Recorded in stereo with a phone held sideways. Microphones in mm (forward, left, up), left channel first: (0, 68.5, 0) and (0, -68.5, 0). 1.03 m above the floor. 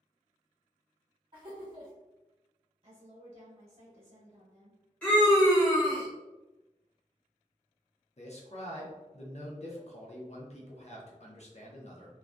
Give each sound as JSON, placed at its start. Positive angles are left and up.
{"t": 1.3, "sound": "laughter", "side_deg": -35, "distance_m": 1.3}
{"t": 2.8, "sound": "a woman speaking", "side_deg": -45, "distance_m": 0.8}
{"t": 5.0, "sound": "a scream", "side_deg": 10, "distance_m": 1.1}
{"t": 8.2, "sound": "a man speaking", "side_deg": 55, "distance_m": 0.6}